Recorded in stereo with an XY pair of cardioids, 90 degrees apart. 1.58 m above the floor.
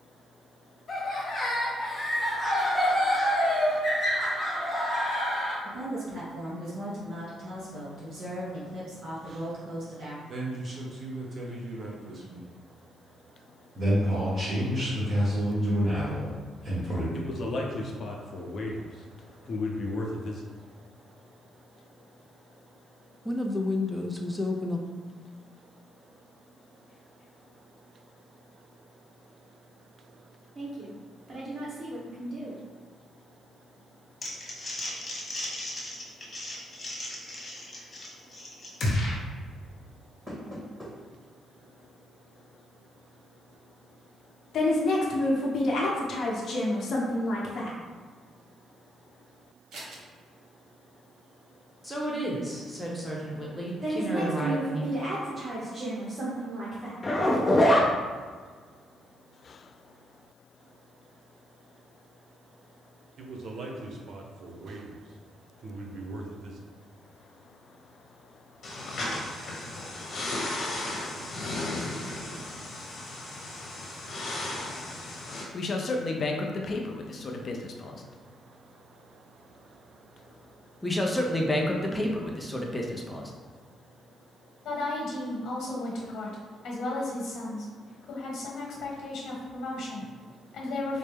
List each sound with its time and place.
0.9 s laughter: 60° left, 0.7 m; by 5.5 s 25° right, 2.5 m
5.6 s a woman speaking: 65° right, 1.7 m
10.3 s a man speaking: 40° right, 1.2 m
13.8 s a man speaking: 35° right, 1.4 m
17.1 s a man speaking: 55° left, 0.8 m
23.2 s a woman speaking: 5° left, 0.5 m
30.6 s a woman speaking: 25° right, 1.6 m
34.2 s crumpling: 30° left, 1.2 m
38.8 s a gunshot: 60° left, 1.0 m
40.3 s knocking: 10° right, 1.5 m
44.5 s a woman speaking: 60° left, 0.9 m
49.7 s scissors: 70° right, 1.0 m
51.8 s a woman speaking: 5° left, 1.1 m
53.8 s a woman speaking: 40° right, 1.0 m
57.0 s a zipper: 30° left, 0.6 m
63.2 s a man speaking: 60° right, 0.8 m
68.6 s breathing: 60° left, 1.1 m
75.5 s a man speaking: 50° left, 0.5 m
80.8 s a man speaking: 10° left, 0.5 m
84.7 s a woman speaking: 70° left, 1.2 m